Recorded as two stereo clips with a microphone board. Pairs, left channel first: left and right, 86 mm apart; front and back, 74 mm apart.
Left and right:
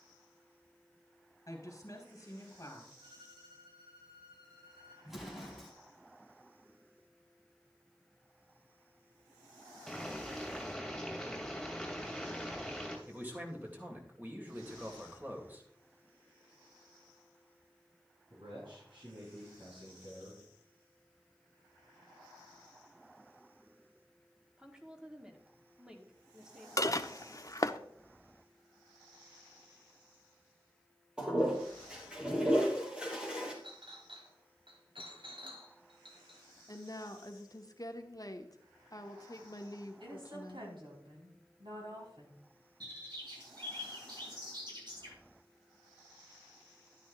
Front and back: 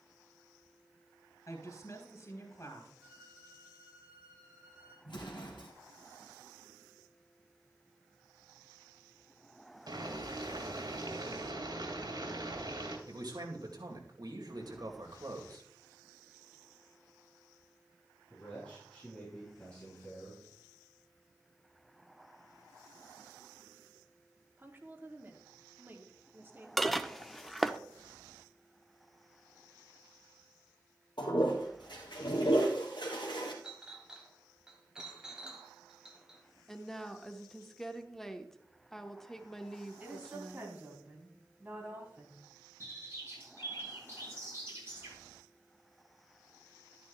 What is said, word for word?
I've dismissed the senior class. If we swam the Potomac, we usually took off our clothes. The wretch, she may be passing fair. Punctual to the minute. Link in the statement. And now, as it is getting late, I will take my leave. It is sometimes open, not often.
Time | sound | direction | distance
1.5 | a woman speaking | 45° left | 3.5 m
3.0 | a violin | 115° right | 6 m
5.0 | an explosion | 5° right | 2 m
9.9 | boiling | straight behind | 2.5 m
13.1 | a man speaking | 160° right | 2 m
18.3 | a man speaking | 75° right | 5 m
24.6 | a woman speaking | 160° right | 1.3 m
26.8 | dishes clattering | 85° left | 0.5 m
31.2 | a toilet flushing | 10° right | 2.5 m
33.6 | a clink | 100° right | 1.8 m
36.7 | a woman speaking | 80° left | 1.0 m
40.0 | a woman speaking | 115° right | 3.5 m
42.8 | a bird | 120° right | 7 m